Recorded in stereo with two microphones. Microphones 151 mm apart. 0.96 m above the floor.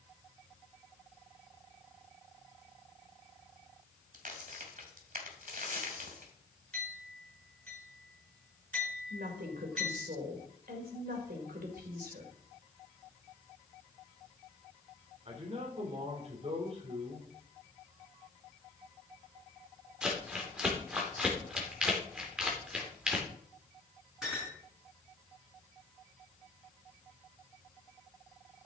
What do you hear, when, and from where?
4.1 s a crack: 65° right (ahead or behind), 2 m
6.7 s a clink: 5° left (ahead or behind), 6.5 m
9.1 s a woman speaking: 85° right, 3 m
15.2 s a man speaking: 45° right (ahead or behind), 3.5 m
20.0 s crumpling: 5° right (ahead or behind), 2.5 m
24.2 s a clink: 5° right (ahead or behind), 7 m